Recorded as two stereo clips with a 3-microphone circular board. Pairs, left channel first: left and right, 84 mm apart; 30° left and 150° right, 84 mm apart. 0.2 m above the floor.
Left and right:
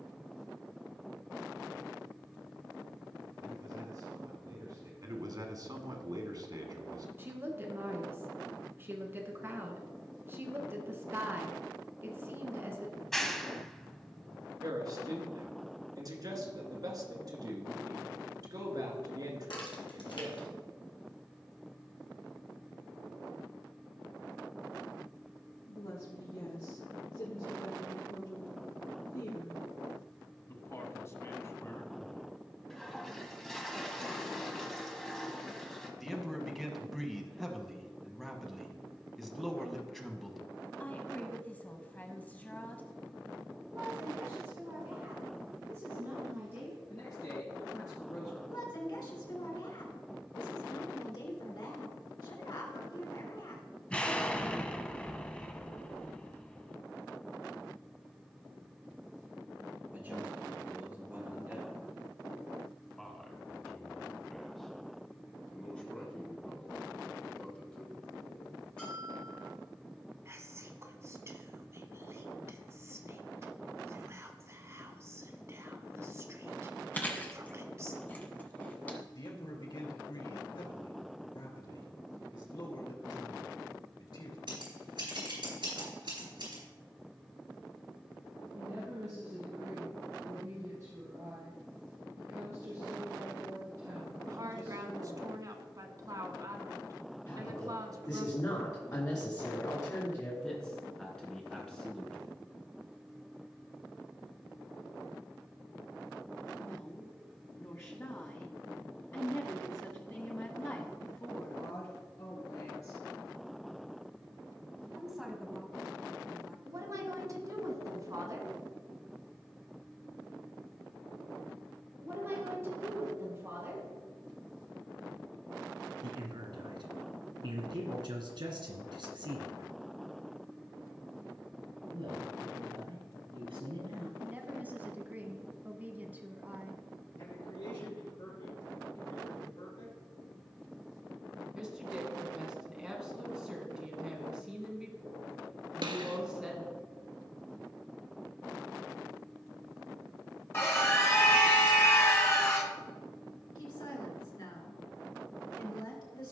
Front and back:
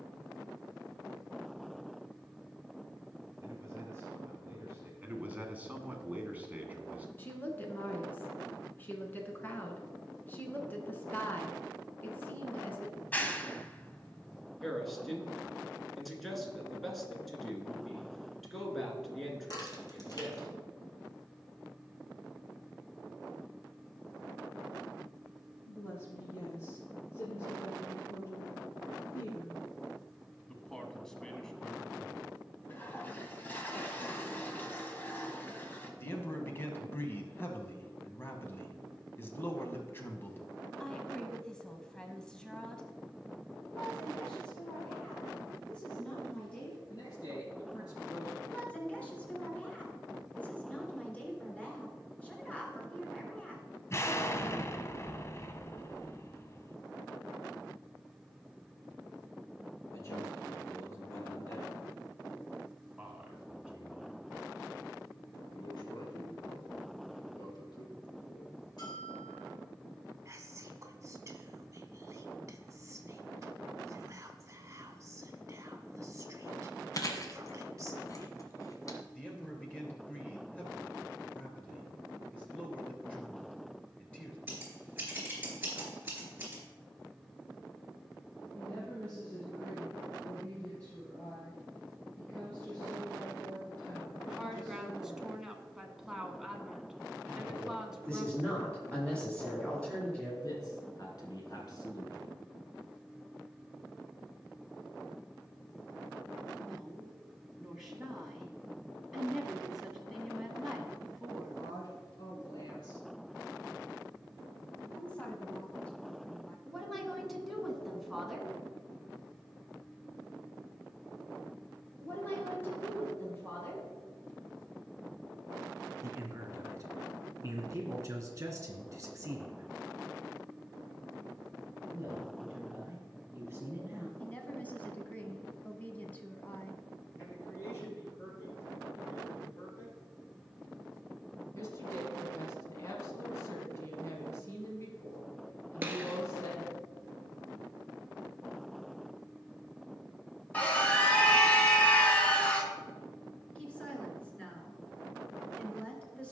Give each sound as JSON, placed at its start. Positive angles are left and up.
{"t": 3.4, "sound": "a man speaking", "azimuth_deg": -110, "distance_m": 2.0}
{"t": 5.0, "sound": "a man speaking", "azimuth_deg": -85, "distance_m": 1.5}
{"t": 7.2, "sound": "a woman speaking", "azimuth_deg": -30, "distance_m": 1.9}
{"t": 13.0, "sound": "a clap", "azimuth_deg": 15, "distance_m": 0.8}
{"t": 14.6, "sound": "a man speaking", "azimuth_deg": -60, "distance_m": 2.5}
{"t": 19.4, "sound": "a crack", "azimuth_deg": 70, "distance_m": 2.5}
{"t": 25.6, "sound": "a woman speaking", "azimuth_deg": 75, "distance_m": 4.5}
{"t": 30.5, "sound": "a man speaking", "azimuth_deg": 105, "distance_m": 1.2}
{"t": 32.7, "sound": "a toilet flushing", "azimuth_deg": 10, "distance_m": 1.5}
{"t": 36.0, "sound": "a man speaking", "azimuth_deg": 5, "distance_m": 1.3}
{"t": 40.8, "sound": "a woman speaking", "azimuth_deg": 85, "distance_m": 1.0}
{"t": 43.7, "sound": "a woman speaking", "azimuth_deg": -40, "distance_m": 2.0}
{"t": 46.9, "sound": "a man speaking", "azimuth_deg": 55, "distance_m": 4.0}
{"t": 48.5, "sound": "a woman speaking", "azimuth_deg": 100, "distance_m": 3.0}
{"t": 53.9, "sound": "an explosion", "azimuth_deg": 25, "distance_m": 0.8}
{"t": 59.9, "sound": "a man speaking", "azimuth_deg": -20, "distance_m": 3.5}
{"t": 63.0, "sound": "a man speaking", "azimuth_deg": 165, "distance_m": 1.6}
{"t": 65.5, "sound": "a man speaking", "azimuth_deg": 15, "distance_m": 2.5}
{"t": 68.8, "sound": "a bell", "azimuth_deg": 10, "distance_m": 4.0}
{"t": 70.2, "sound": "whispering", "azimuth_deg": -125, "distance_m": 1.4}
{"t": 76.9, "sound": "chewing", "azimuth_deg": 30, "distance_m": 1.3}
{"t": 79.2, "sound": "a man speaking", "azimuth_deg": 105, "distance_m": 3.5}
{"t": 84.5, "sound": "scissors", "azimuth_deg": -85, "distance_m": 4.5}
{"t": 88.5, "sound": "a woman speaking", "azimuth_deg": -45, "distance_m": 3.5}
{"t": 94.3, "sound": "a woman speaking", "azimuth_deg": -70, "distance_m": 1.5}
{"t": 97.3, "sound": "a woman speaking", "azimuth_deg": 100, "distance_m": 2.0}
{"t": 100.4, "sound": "a man speaking", "azimuth_deg": 10, "distance_m": 3.0}
{"t": 106.6, "sound": "a woman speaking", "azimuth_deg": 125, "distance_m": 1.2}
{"t": 111.5, "sound": "a woman speaking", "azimuth_deg": 45, "distance_m": 4.5}
{"t": 114.9, "sound": "a woman speaking", "azimuth_deg": -10, "distance_m": 1.3}
{"t": 116.7, "sound": "a woman speaking", "azimuth_deg": -60, "distance_m": 1.9}
{"t": 122.0, "sound": "a woman speaking", "azimuth_deg": -30, "distance_m": 4.5}
{"t": 126.0, "sound": "a man speaking", "azimuth_deg": -100, "distance_m": 2.5}
{"t": 131.9, "sound": "a man speaking", "azimuth_deg": -85, "distance_m": 4.0}
{"t": 134.2, "sound": "a woman speaking", "azimuth_deg": -30, "distance_m": 1.3}
{"t": 137.2, "sound": "a man speaking", "azimuth_deg": 80, "distance_m": 4.0}
{"t": 141.6, "sound": "a woman speaking", "azimuth_deg": -10, "distance_m": 2.5}
{"t": 145.8, "sound": "a gunshot", "azimuth_deg": -85, "distance_m": 1.1}
{"t": 150.5, "sound": "a scream", "azimuth_deg": 80, "distance_m": 1.1}
{"t": 153.6, "sound": "a woman speaking", "azimuth_deg": 105, "distance_m": 2.5}